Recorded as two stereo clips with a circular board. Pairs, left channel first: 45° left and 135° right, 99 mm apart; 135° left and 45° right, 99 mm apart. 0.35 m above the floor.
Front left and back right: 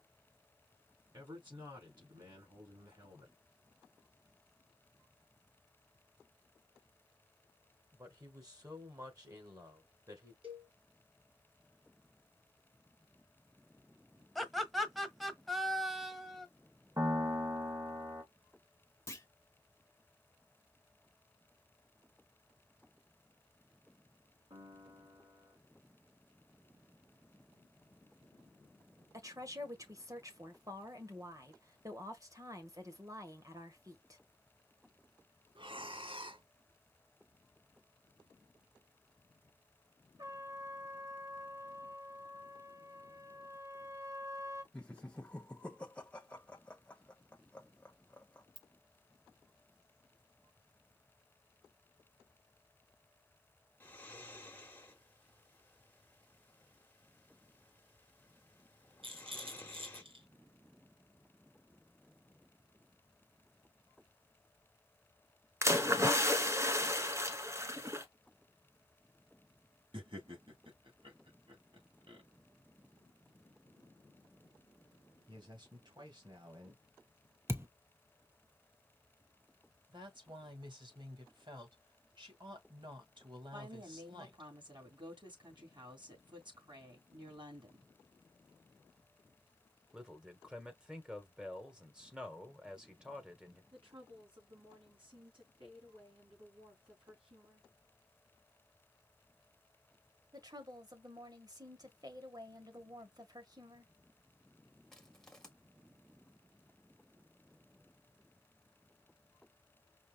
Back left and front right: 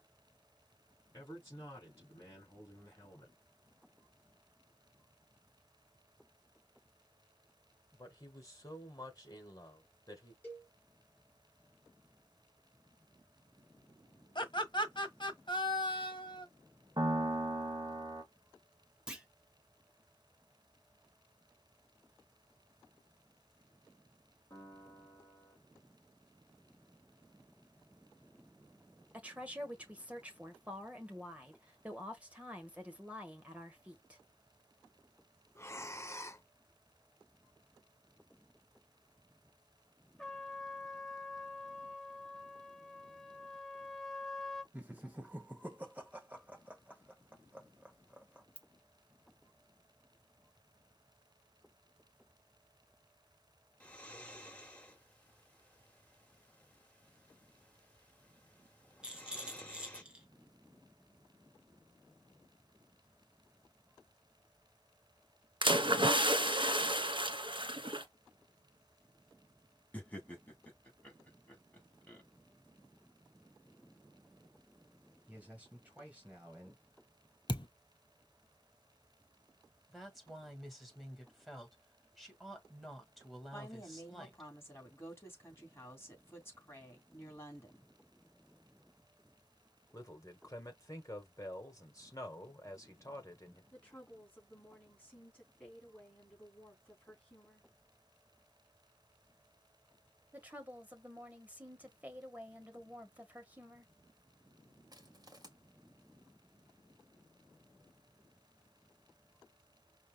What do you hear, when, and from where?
1.1 s a man speaking: 170° right, 3.5 m
7.9 s a man speaking: straight behind, 2.5 m
10.4 s a cowbell: 160° right, 3.5 m
14.3 s laughter: 135° left, 1.3 m
17.0 s a piano: 85° right, 1.4 m
19.1 s a clunk: 30° left, 1.1 m
24.5 s a piano: 165° right, 3.5 m
29.1 s a woman speaking: 110° right, 1.6 m
35.5 s breathing: 165° right, 0.6 m
40.2 s a trumpet: 140° right, 0.9 m
44.7 s laughter: 5° right, 0.9 m
48.5 s a ringtone: 150° right, 1.9 m
53.8 s snoring: 85° left, 1.4 m
59.0 s a rattle: 125° right, 1.8 m
65.6 s a splash: 75° right, 1.2 m
69.9 s laughter: 150° right, 2.5 m
75.3 s a man speaking: 115° right, 1.9 m
77.5 s a thud: 165° left, 0.7 m
79.9 s a woman speaking: 135° right, 2.5 m
83.5 s a woman speaking: 165° right, 3 m
89.9 s a man speaking: 150° left, 1.6 m
93.7 s a woman speaking: 150° right, 3.5 m
100.3 s a woman speaking: 110° right, 1.5 m
104.9 s crushing: 35° right, 1.4 m